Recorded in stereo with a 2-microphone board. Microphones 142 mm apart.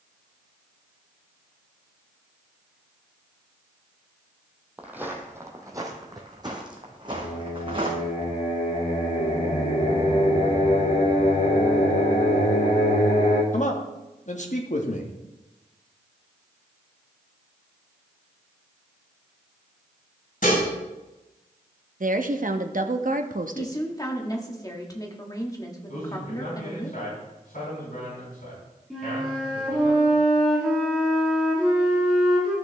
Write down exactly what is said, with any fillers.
Come up and speak with me. There she found a double guard He posted. soon found it necessary to make arrangements with a Wilson did carpenter not and a get inside, laborer. but sat on the ground outside. Karen, you go now.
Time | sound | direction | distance
4.8 | footsteps | 10° right (ahead or behind) | 1.4 m
7.1 | singing | 55° left (ahead or behind) | 1.5 m
13.5 | a man speaking | 55° left (ahead or behind) | 1.3 m
20.4 | dishes clattering | 60° left (ahead or behind) | 4 m
22.0 | a woman speaking | 65° right (ahead or behind) | 0.8 m
23.6 | a woman speaking | 25° left (ahead or behind) | 1.5 m
25.9 | a man speaking | 60° left (ahead or behind) | 5.5 m
28.9 | a flute | 5° left (ahead or behind) | 4.5 m